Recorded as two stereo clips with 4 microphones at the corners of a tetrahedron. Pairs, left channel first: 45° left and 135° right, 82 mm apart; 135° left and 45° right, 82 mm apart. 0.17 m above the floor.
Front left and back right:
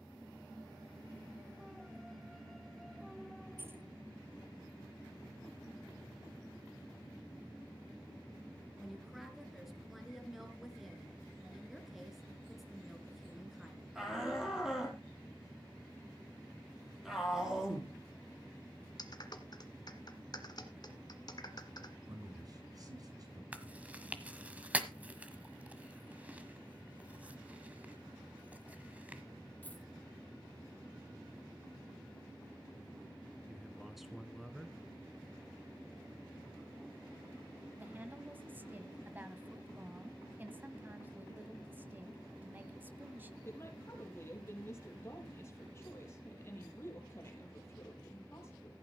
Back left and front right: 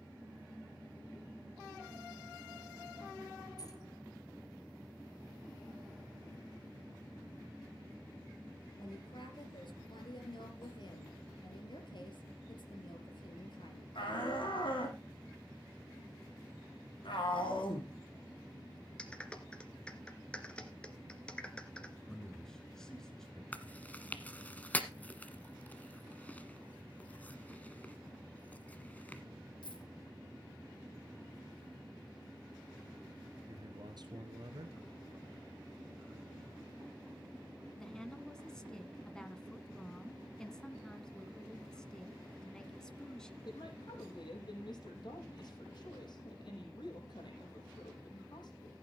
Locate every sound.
3.6 s keys jangling: 165° left, 1.4 m
8.8 s a woman speaking: 140° left, 3 m
13.9 s a shout: 140° left, 6 m
19.0 s a clap: 60° left, 1.7 m
22.1 s a man speaking: 145° right, 2 m
23.5 s chewing: 175° left, 1.4 m
29.6 s a dropped coin: 115° left, 2.5 m
33.5 s a man speaking: 45° right, 1.8 m
37.8 s a woman speaking: 160° right, 1.2 m
43.5 s a woman speaking: 105° left, 5 m